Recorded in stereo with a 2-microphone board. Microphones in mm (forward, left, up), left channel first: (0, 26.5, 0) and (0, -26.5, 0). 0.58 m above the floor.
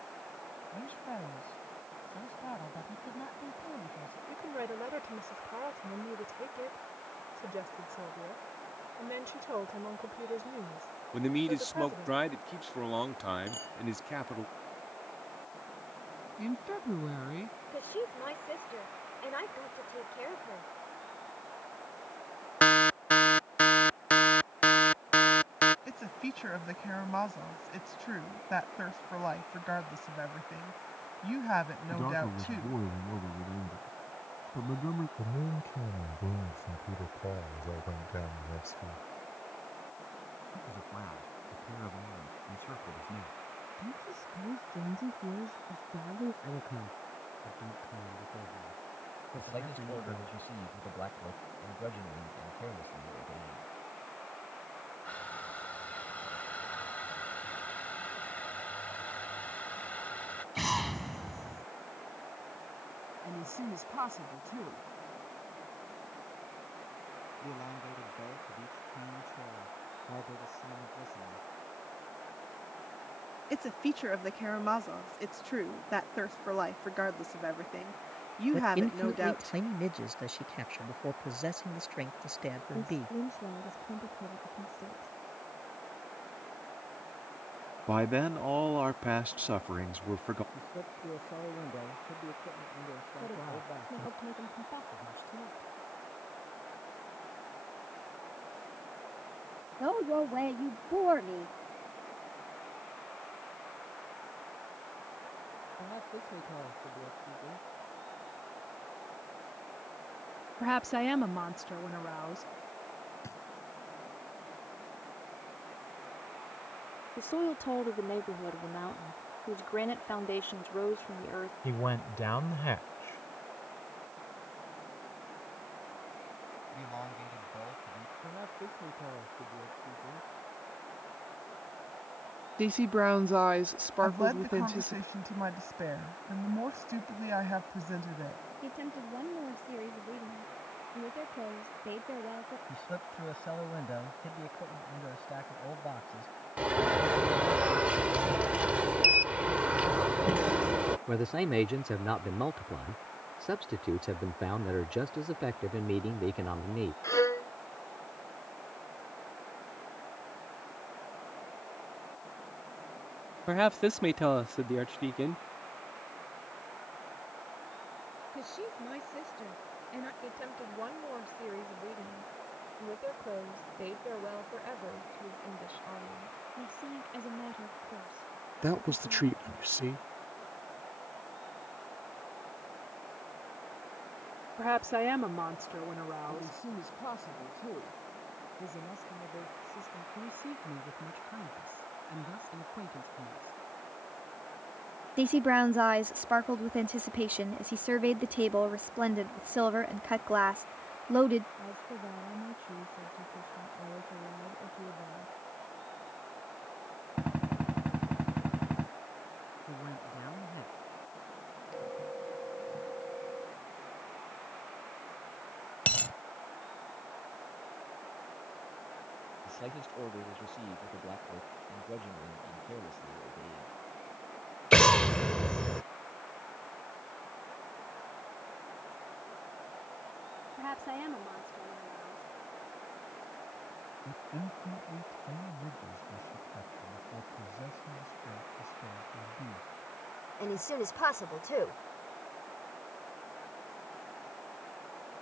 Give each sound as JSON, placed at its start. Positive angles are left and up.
{"t": 0.7, "sound": "a woman speaking", "side_deg": 30}
{"t": 4.3, "sound": "a woman speaking", "side_deg": -65}
{"t": 11.1, "sound": "a man speaking", "side_deg": 0}
{"t": 13.5, "sound": "a clink", "side_deg": 60}
{"t": 16.4, "sound": "a woman speaking", "side_deg": 0}
{"t": 17.7, "sound": "a woman speaking", "side_deg": 45}
{"t": 22.6, "sound": "an alarm", "side_deg": 30}
{"t": 25.9, "sound": "a woman speaking", "side_deg": 10}
{"t": 31.9, "sound": "a man speaking", "side_deg": 45}
{"t": 35.2, "sound": "a man speaking", "side_deg": 70}
{"t": 40.5, "sound": "a man speaking", "side_deg": 50}
{"t": 43.8, "sound": "a woman speaking", "side_deg": -80}
{"t": 46.4, "sound": "a man speaking", "side_deg": 40}
{"t": 49.4, "sound": "a man speaking", "side_deg": 40}
{"t": 55.0, "sound": "crushing", "side_deg": 30}
{"t": 60.5, "sound": "an explosion", "side_deg": 0}
{"t": 63.2, "sound": "a woman speaking", "side_deg": -55}
{"t": 67.4, "sound": "a man speaking", "side_deg": 80}
{"t": 73.5, "sound": "a woman speaking", "side_deg": 0}
{"t": 78.5, "sound": "a man speaking", "side_deg": -15}
{"t": 82.7, "sound": "a woman speaking", "side_deg": 80}
{"t": 87.9, "sound": "a man speaking", "side_deg": -30}
{"t": 90.5, "sound": "a man speaking", "side_deg": 85}
{"t": 93.2, "sound": "a woman speaking", "side_deg": 60}
{"t": 99.8, "sound": "a woman speaking", "side_deg": -35}
{"t": 105.8, "sound": "a man speaking", "side_deg": 85}
{"t": 110.6, "sound": "a woman speaking", "side_deg": 5}
{"t": 113.2, "sound": "a drawer", "side_deg": 80}
{"t": 117.2, "sound": "a woman speaking", "side_deg": 50}
{"t": 121.6, "sound": "a man speaking", "side_deg": 65}
{"t": 126.7, "sound": "a man speaking", "side_deg": 20}
{"t": 128.2, "sound": "a man speaking", "side_deg": -55}
{"t": 132.6, "sound": "a woman speaking", "side_deg": -30}
{"t": 134.0, "sound": "a woman speaking", "side_deg": -75}
{"t": 138.6, "sound": "a woman speaking", "side_deg": -45}
{"t": 142.7, "sound": "a man speaking", "side_deg": 25}
{"t": 146.6, "sound": "an alarm", "side_deg": -30}
{"t": 151.1, "sound": "a man speaking", "side_deg": -15}
{"t": 157.0, "sound": "a violin", "side_deg": 85}
{"t": 163.5, "sound": "a man speaking", "side_deg": -10}
{"t": 168.3, "sound": "a woman speaking", "side_deg": -5}
{"t": 170.2, "sound": "a woman speaking", "side_deg": -30}
{"t": 176.6, "sound": "a woman speaking", "side_deg": -25}
{"t": 178.6, "sound": "a man speaking", "side_deg": -50}
{"t": 184.6, "sound": "a woman speaking", "side_deg": -55}
{"t": 186.3, "sound": "a woman speaking", "side_deg": 85}
{"t": 188.6, "sound": "a man speaking", "side_deg": 75}
{"t": 190.2, "sound": "a man speaking", "side_deg": -40}
{"t": 195.2, "sound": "a woman speaking", "side_deg": -35}
{"t": 201.6, "sound": "a woman speaking", "side_deg": -40}
{"t": 207.2, "sound": "a gunshot", "side_deg": -30}
{"t": 209.7, "sound": "a man speaking", "side_deg": 75}
{"t": 211.7, "sound": "a phone ringing", "side_deg": -15}
{"t": 215.9, "sound": "a dropped coin", "side_deg": 30}
{"t": 219.4, "sound": "a man speaking", "side_deg": 10}
{"t": 224.7, "sound": "an explosion", "side_deg": 20}
{"t": 230.6, "sound": "a woman speaking", "side_deg": -40}
{"t": 234.1, "sound": "a man speaking", "side_deg": 75}
{"t": 240.4, "sound": "a woman speaking", "side_deg": 65}